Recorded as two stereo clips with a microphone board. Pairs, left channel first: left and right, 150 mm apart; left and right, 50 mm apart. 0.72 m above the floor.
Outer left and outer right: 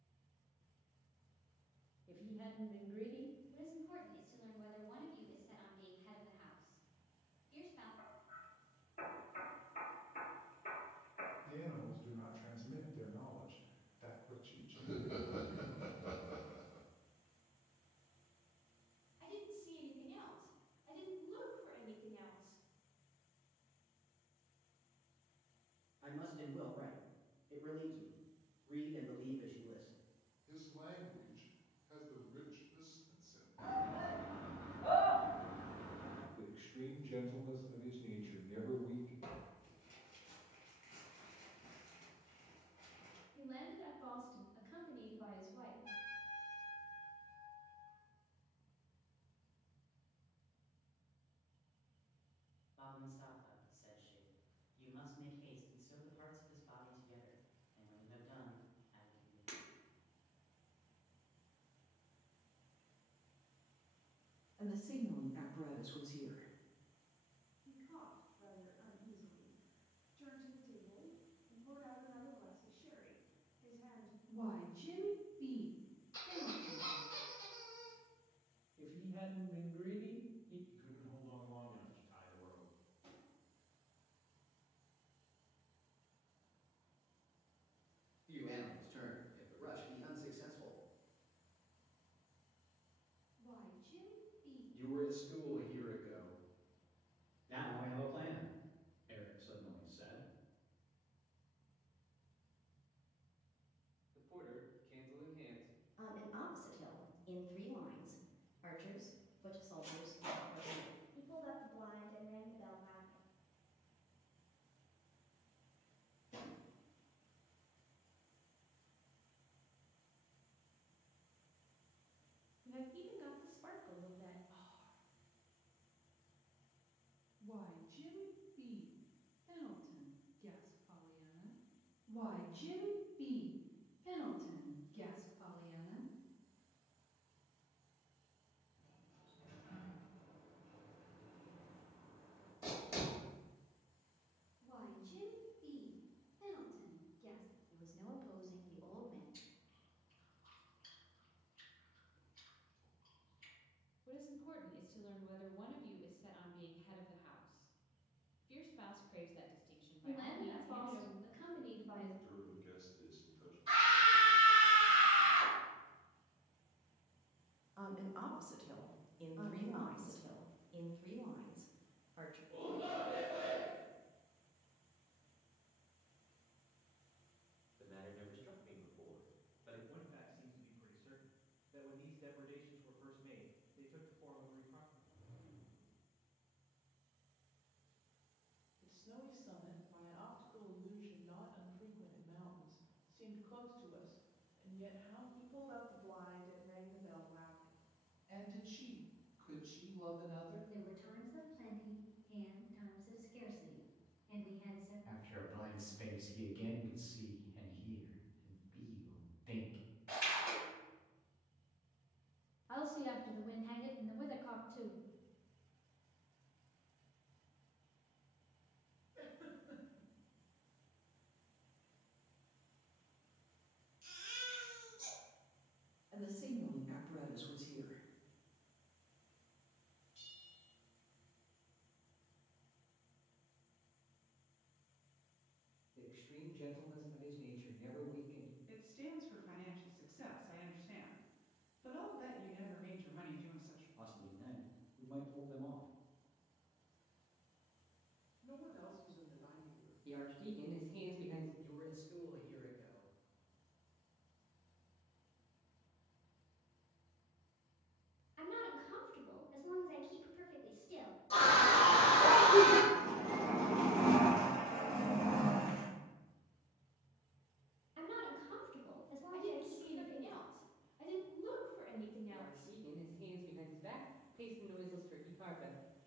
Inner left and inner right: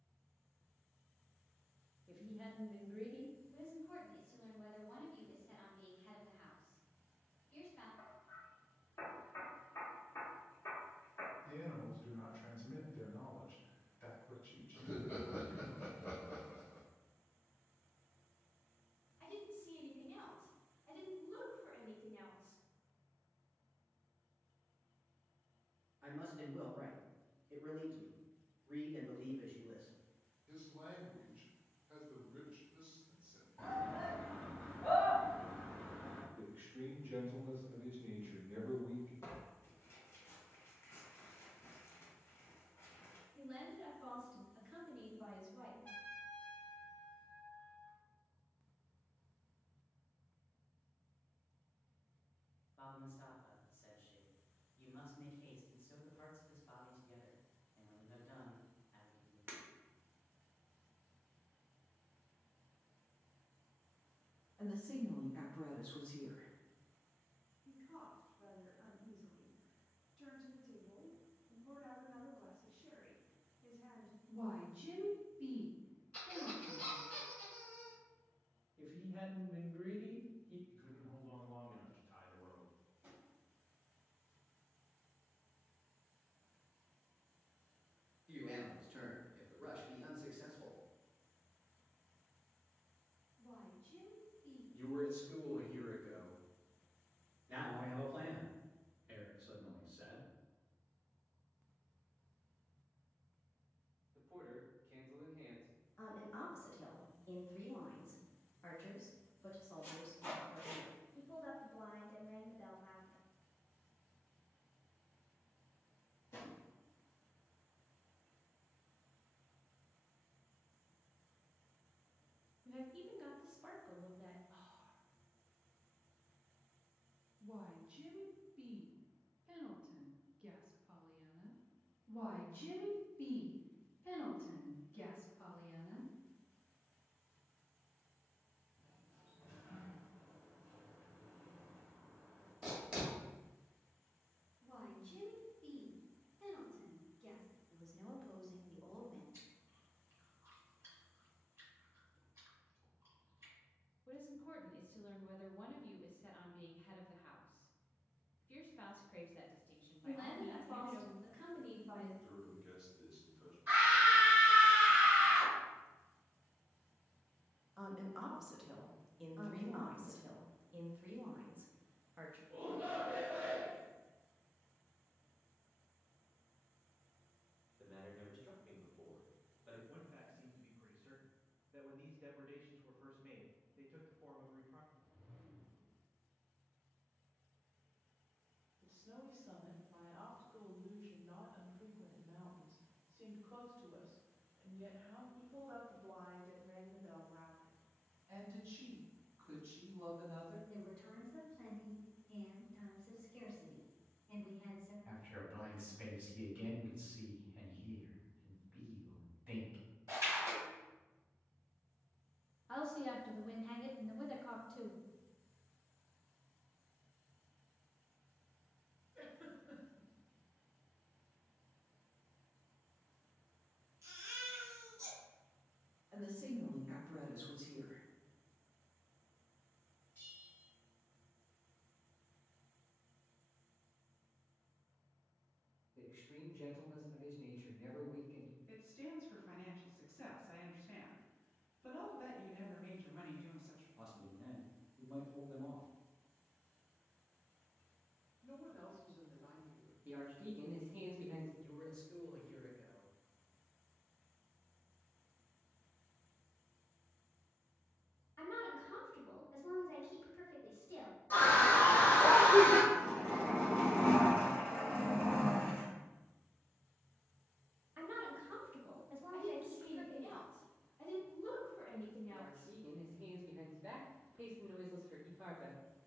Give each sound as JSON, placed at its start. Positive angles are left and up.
{"t": 2.1, "sound": "a woman speaking", "side_deg": -10, "distance_m": 0.7}
{"t": 3.5, "sound": "a woman speaking", "side_deg": 35, "distance_m": 1.7}
{"t": 8.0, "sound": "hammering", "side_deg": 65, "distance_m": 0.9}
{"t": 11.4, "sound": "a man speaking", "side_deg": 35, "distance_m": 1.7}
{"t": 14.7, "sound": "laughter", "side_deg": 45, "distance_m": 1.4}
{"t": 19.2, "sound": "a woman speaking", "side_deg": 35, "distance_m": 1.8}
{"t": 26.0, "sound": "a man speaking", "side_deg": -40, "distance_m": 1.3}
{"t": 30.5, "sound": "a man speaking", "side_deg": -25, "distance_m": 1.1}
{"t": 33.6, "sound": "a shout", "side_deg": 30, "distance_m": 1.8}
{"t": 36.4, "sound": "a man speaking", "side_deg": -45, "distance_m": 0.9}
{"t": 39.2, "sound": "tearing paper", "side_deg": 65, "distance_m": 1.1}
{"t": 43.4, "sound": "a woman speaking", "side_deg": -20, "distance_m": 1.6}
{"t": 45.9, "sound": "a trumpet", "side_deg": 30, "distance_m": 1.7}
{"t": 52.8, "sound": "a man speaking", "side_deg": 45, "distance_m": 1.0}
{"t": 59.5, "sound": "breaking glass", "side_deg": -50, "distance_m": 0.6}
{"t": 64.6, "sound": "a woman speaking", "side_deg": 20, "distance_m": 0.7}
{"t": 67.7, "sound": "a woman speaking", "side_deg": 10, "distance_m": 1.5}
{"t": 74.3, "sound": "a woman speaking", "side_deg": -20, "distance_m": 0.8}
{"t": 76.1, "sound": "a squeak", "side_deg": 25, "distance_m": 1.8}
{"t": 78.8, "sound": "a woman speaking", "side_deg": -20, "distance_m": 1.1}
{"t": 80.7, "sound": "a man speaking", "side_deg": 35, "distance_m": 1.2}
{"t": 83.0, "sound": "a drawer", "side_deg": -35, "distance_m": 1.1}
{"t": 88.3, "sound": "a man speaking", "side_deg": -20, "distance_m": 0.8}
{"t": 93.4, "sound": "a woman speaking", "side_deg": 35, "distance_m": 1.8}
{"t": 94.7, "sound": "a man speaking", "side_deg": 40, "distance_m": 1.1}
{"t": 97.5, "sound": "a man speaking", "side_deg": -25, "distance_m": 1.2}
{"t": 104.1, "sound": "a man speaking", "side_deg": -55, "distance_m": 1.5}
{"t": 106.0, "sound": "a woman speaking", "side_deg": 55, "distance_m": 1.2}
{"t": 109.8, "sound": "tape being pulled", "side_deg": 45, "distance_m": 1.3}
{"t": 111.2, "sound": "a woman speaking", "side_deg": 35, "distance_m": 0.6}
{"t": 116.3, "sound": "a drawer", "side_deg": 55, "distance_m": 0.7}
{"t": 122.7, "sound": "a woman speaking", "side_deg": -15, "distance_m": 0.7}
{"t": 124.5, "sound": "whispering", "side_deg": 10, "distance_m": 0.9}
{"t": 127.4, "sound": "a woman speaking", "side_deg": -20, "distance_m": 0.5}
{"t": 132.1, "sound": "a woman speaking", "side_deg": 45, "distance_m": 1.0}
{"t": 138.8, "sound": "a sliding door", "side_deg": 55, "distance_m": 1.8}
{"t": 142.6, "sound": "writing", "side_deg": -20, "distance_m": 1.3}
{"t": 144.6, "sound": "a woman speaking", "side_deg": 20, "distance_m": 1.1}
{"t": 147.7, "sound": "a woman speaking", "side_deg": 5, "distance_m": 0.6}
{"t": 149.3, "sound": "chewing", "side_deg": -60, "distance_m": 1.6}
{"t": 154.1, "sound": "a woman speaking", "side_deg": 35, "distance_m": 0.6}
{"t": 160.0, "sound": "a woman speaking", "side_deg": -55, "distance_m": 1.7}
{"t": 162.2, "sound": "a man speaking", "side_deg": -25, "distance_m": 1.3}
{"t": 163.7, "sound": "a scream", "side_deg": -35, "distance_m": 1.4}
{"t": 167.8, "sound": "a woman speaking", "side_deg": -5, "distance_m": 0.5}
{"t": 169.4, "sound": "a woman speaking", "side_deg": -35, "distance_m": 0.6}
{"t": 172.5, "sound": "a shout", "side_deg": -40, "distance_m": 0.9}
{"t": 177.8, "sound": "a man speaking", "side_deg": -5, "distance_m": 1.0}
{"t": 179.9, "sound": "a man speaking", "side_deg": -30, "distance_m": 0.5}
{"t": 184.9, "sound": "a whoosh", "side_deg": -10, "distance_m": 1.0}
{"t": 188.8, "sound": "a woman speaking", "side_deg": -55, "distance_m": 1.7}
{"t": 195.4, "sound": "a woman speaking", "side_deg": -55, "distance_m": 0.8}
{"t": 198.3, "sound": "a woman speaking", "side_deg": -65, "distance_m": 1.6}
{"t": 200.7, "sound": "a woman speaking", "side_deg": 30, "distance_m": 1.6}
{"t": 205.1, "sound": "a man speaking", "side_deg": -30, "distance_m": 1.4}
{"t": 210.1, "sound": "a splash", "side_deg": -80, "distance_m": 1.4}
{"t": 212.7, "sound": "a woman speaking", "side_deg": 15, "distance_m": 0.7}
{"t": 219.2, "sound": "a giggle", "side_deg": -20, "distance_m": 0.7}
{"t": 224.0, "sound": "a baby crying", "side_deg": -70, "distance_m": 0.6}
{"t": 226.1, "sound": "a woman speaking", "side_deg": -40, "distance_m": 1.2}
{"t": 230.2, "sound": "a bell", "side_deg": 45, "distance_m": 0.9}
{"t": 235.9, "sound": "a man speaking", "side_deg": 55, "distance_m": 1.6}
{"t": 238.7, "sound": "a woman speaking", "side_deg": 60, "distance_m": 2.0}
{"t": 244.0, "sound": "a man speaking", "side_deg": -10, "distance_m": 0.7}
{"t": 248.4, "sound": "a woman speaking", "side_deg": 25, "distance_m": 1.2}
{"t": 250.1, "sound": "a man speaking", "side_deg": -35, "distance_m": 0.6}
{"t": 251.6, "sound": "a man speaking", "side_deg": 15, "distance_m": 0.8}
{"t": 258.4, "sound": "a woman speaking", "side_deg": 65, "distance_m": 1.2}
{"t": 261.3, "sound": "a scream", "side_deg": 40, "distance_m": 0.7}
{"t": 262.9, "sound": "a zipper", "side_deg": 30, "distance_m": 1.6}
{"t": 268.0, "sound": "a woman speaking", "side_deg": -40, "distance_m": 0.7}
{"t": 269.3, "sound": "a woman speaking", "side_deg": 35, "distance_m": 0.5}
{"t": 272.3, "sound": "a man speaking", "side_deg": -30, "distance_m": 1.2}